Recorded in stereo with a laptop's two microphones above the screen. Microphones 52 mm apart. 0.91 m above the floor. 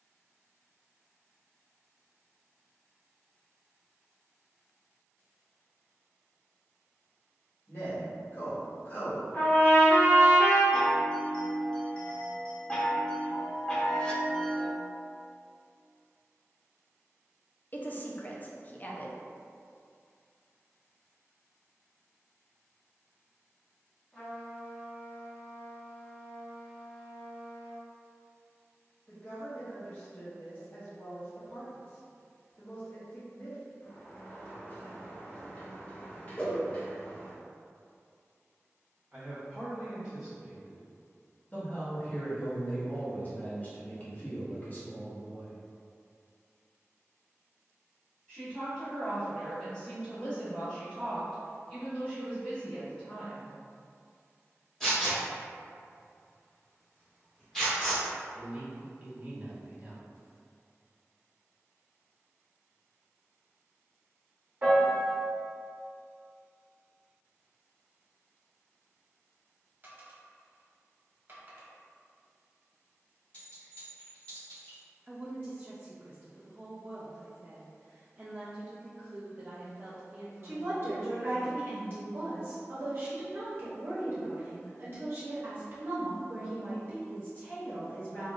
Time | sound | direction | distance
7.7 | a man speaking | 50° left (ahead or behind) | 1.5 m
9.3 | a trumpet | 45° left (ahead or behind) | 0.7 m
10.7 | a chime | 15° left (ahead or behind) | 0.5 m
17.7 | a woman speaking | 35° left (ahead or behind) | 0.5 m
24.1 | a trumpet | 20° left (ahead or behind) | 1.0 m
29.1 | a woman speaking | 30° left (ahead or behind) | 0.6 m
33.8 | a sliding door | 25° left (ahead or behind) | 0.9 m
36.4 | a whoosh | 25° left (ahead or behind) | 0.7 m
39.1 | a man speaking | 15° right (ahead or behind) | 1.0 m
41.5 | a man speaking | 30° left (ahead or behind) | 1.0 m
48.3 | a woman speaking | 20° left (ahead or behind) | 1.7 m
54.8 | tearing paper | 10° left (ahead or behind) | 1.5 m
58.4 | a man speaking | 25° right (ahead or behind) | 1.3 m
64.6 | a piano | 30° right (ahead or behind) | 0.6 m
69.8 | a dropped coin | 40° right (ahead or behind) | 0.8 m
73.3 | a clink | 30° left (ahead or behind) | 1.4 m
75.1 | a woman speaking | 25° right (ahead or behind) | 0.5 m
80.4 | a woman speaking | 45° right (ahead or behind) | 0.6 m
87.1 | a woman speaking | 35° left (ahead or behind) | 2.0 m